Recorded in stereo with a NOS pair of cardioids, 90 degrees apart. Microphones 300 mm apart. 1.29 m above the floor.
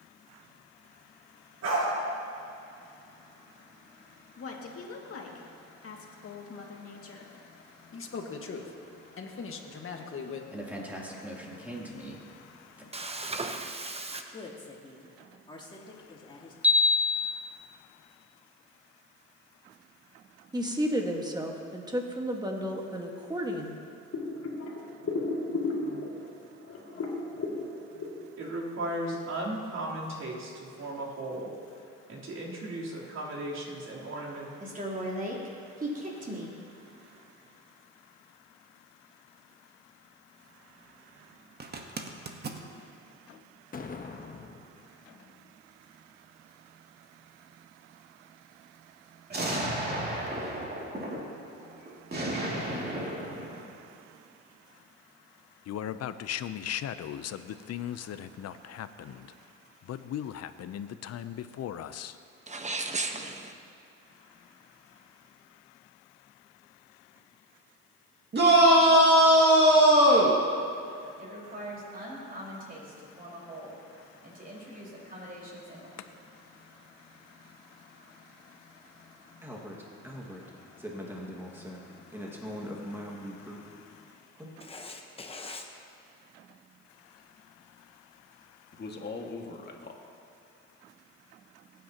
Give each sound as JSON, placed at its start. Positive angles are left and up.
{"t": 1.6, "sound": "a dog barking", "azimuth_deg": -70, "distance_m": 5.0}
{"t": 4.4, "sound": "a woman speaking", "azimuth_deg": 50, "distance_m": 2.5}
{"t": 7.9, "sound": "a man speaking", "azimuth_deg": 45, "distance_m": 1.6}
{"t": 10.5, "sound": "a man speaking", "azimuth_deg": -5, "distance_m": 3.0}
{"t": 12.9, "sound": "frying", "azimuth_deg": -20, "distance_m": 0.9}
{"t": 14.3, "sound": "a woman speaking", "azimuth_deg": 20, "distance_m": 3.5}
{"t": 16.6, "sound": "a chime", "azimuth_deg": -5, "distance_m": 0.6}
{"t": 20.5, "sound": "a woman speaking", "azimuth_deg": -15, "distance_m": 1.6}
{"t": 24.1, "sound": "boiling", "azimuth_deg": 55, "distance_m": 3.5}
{"t": 28.4, "sound": "a woman speaking", "azimuth_deg": -65, "distance_m": 3.5}
{"t": 34.6, "sound": "a woman speaking", "azimuth_deg": -25, "distance_m": 3.5}
{"t": 41.6, "sound": "a zipper", "azimuth_deg": -35, "distance_m": 1.3}
{"t": 43.7, "sound": "an explosion", "azimuth_deg": 30, "distance_m": 1.1}
{"t": 49.3, "sound": "an explosion", "azimuth_deg": -35, "distance_m": 2.5}
{"t": 55.6, "sound": "a man speaking", "azimuth_deg": 60, "distance_m": 0.7}
{"t": 62.5, "sound": "a sneeze", "azimuth_deg": -25, "distance_m": 1.2}
{"t": 68.3, "sound": "a shout", "azimuth_deg": -35, "distance_m": 2.0}
{"t": 71.2, "sound": "a woman speaking", "azimuth_deg": -30, "distance_m": 5.0}
{"t": 76.0, "sound": "chopping", "azimuth_deg": 65, "distance_m": 0.7}
{"t": 79.4, "sound": "a man speaking", "azimuth_deg": -10, "distance_m": 1.9}
{"t": 84.6, "sound": "writing", "azimuth_deg": 20, "distance_m": 1.1}
{"t": 88.7, "sound": "a man speaking", "azimuth_deg": 35, "distance_m": 1.9}